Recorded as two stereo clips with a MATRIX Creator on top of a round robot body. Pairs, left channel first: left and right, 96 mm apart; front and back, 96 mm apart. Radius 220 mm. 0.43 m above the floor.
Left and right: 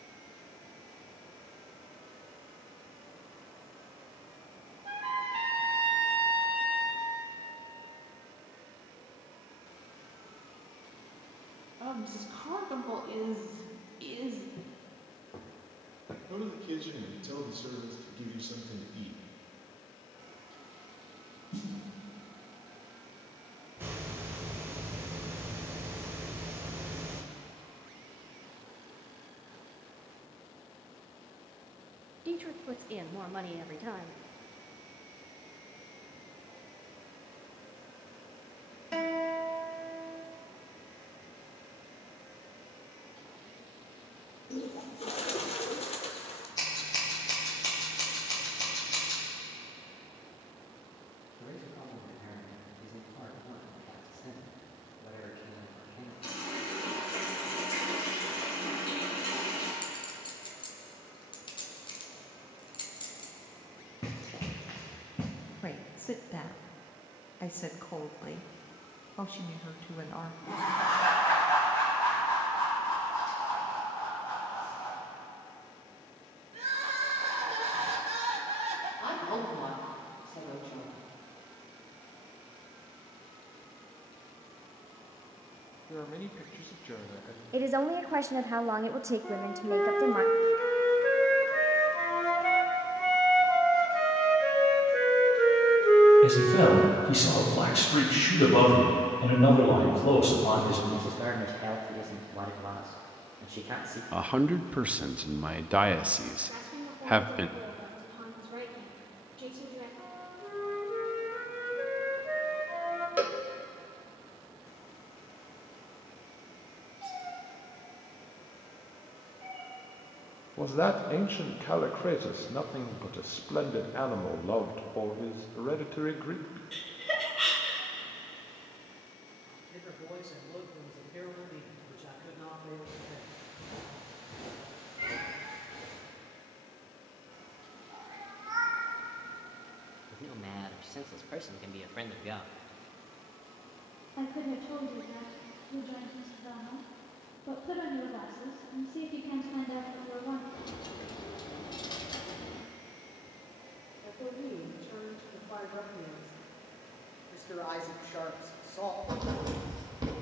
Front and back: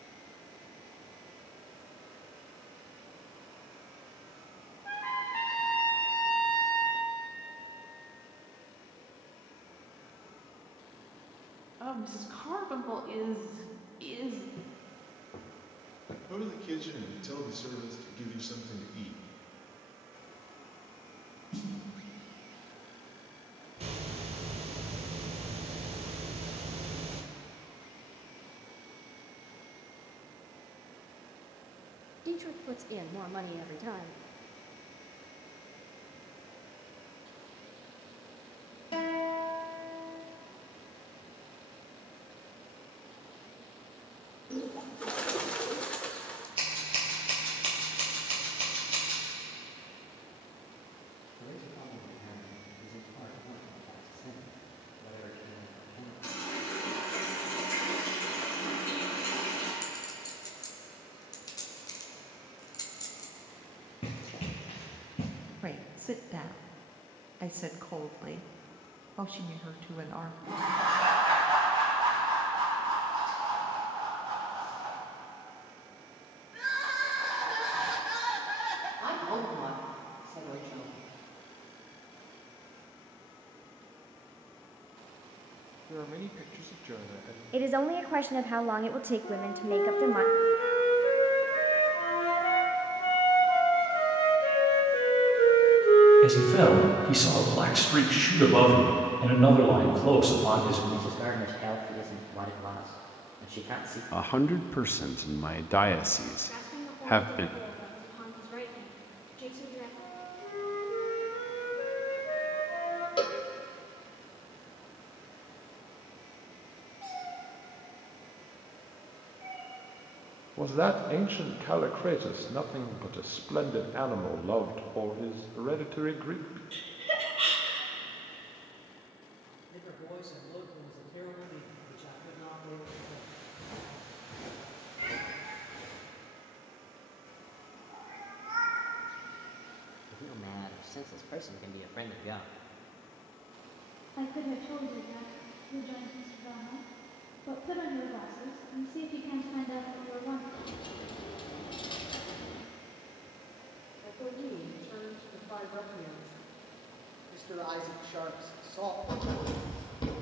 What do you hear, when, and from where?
4.8 s a trumpet: 65° right, 1.6 m
11.8 s a woman speaking: 100° right, 1.4 m
14.6 s footsteps: 60° left, 1.8 m; by 16.2 s 15° left, 1.5 m
16.3 s a man speaking: 85° right, 2.5 m
21.5 s a snare drum: 95° left, 3.5 m
23.8 s a hiss: 160° right, 1.0 m
32.2 s a woman speaking: 155° right, 0.9 m
38.9 s a guitar: 10° left, 2 m
44.5 s a bird: 80° left, 1.0 m
46.6 s scissors: 145° left, 3.5 m
51.4 s a man speaking: 45° left, 4.5 m
56.2 s a running tap: 70° left, 5 m
59.8 s a clink: 50° left, 1.7 m
64.0 s running footsteps: 35° left, 2.5 m; by 65.3 s 15° left, 2.5 m
65.6 s a woman speaking: 130° left, 1.2 m
70.4 s laughter: 145° left, 5.5 m
76.5 s crying: 95° right, 1.6 m
79.0 s a woman speaking: 115° left, 5.5 m
85.9 s a man speaking: 140° left, 1.3 m
87.5 s a woman speaking: 125° right, 0.8 m
89.2 s a flute: 5° left, 2.0 m
96.2 s a man speaking: 90° left, 3.5 m
100.9 s a man speaking: 130° right, 1.6 m
104.1 s a man speaking: 30° right, 0.8 m
106.5 s a woman speaking: 70° right, 1.7 m
110.0 s a flute: 5° right, 2.5 m
113.2 s a cowbell: 20° right, 1.2 m
117.0 s a cat meowing: 115° left, 4 m
120.6 s a man speaking: 130° left, 1.3 m
126.7 s laughter: straight behind, 2.5 m
129.7 s a man speaking: 15° left, 2 m
132.8 s footsteps: 100° left, 4 m; by 136.0 s 75° left, 5.5 m
135.0 s a cat meowing: 145° right, 1.3 m
140.1 s a man speaking: 10° right, 1.4 m
144.2 s a woman speaking: 50° left, 1.7 m
150.5 s a dropped coin: 40° left, 0.7 m
154.0 s a woman speaking: 65° left, 3.5 m
157.3 s a man speaking: 150° left, 1.6 m
159.0 s writing: 40° right, 1.9 m